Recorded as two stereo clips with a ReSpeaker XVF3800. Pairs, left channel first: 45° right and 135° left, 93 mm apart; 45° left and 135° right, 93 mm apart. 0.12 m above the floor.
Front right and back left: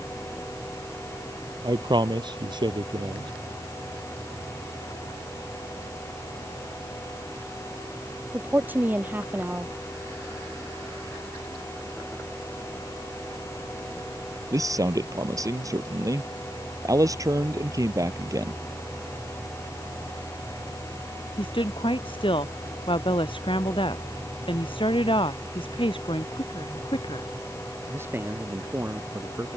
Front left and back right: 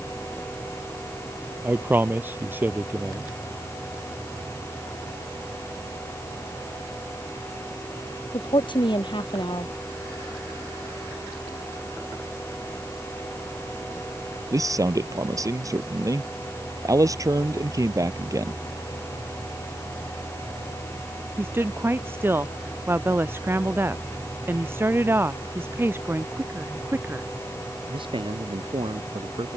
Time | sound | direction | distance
1.6 | a man speaking | 160° left | ?
8.3 | a woman speaking | 65° left | ?
14.5 | a man speaking | straight behind | ?
21.4 | a woman speaking | 70° right | ?
27.9 | a man speaking | 160° right | ?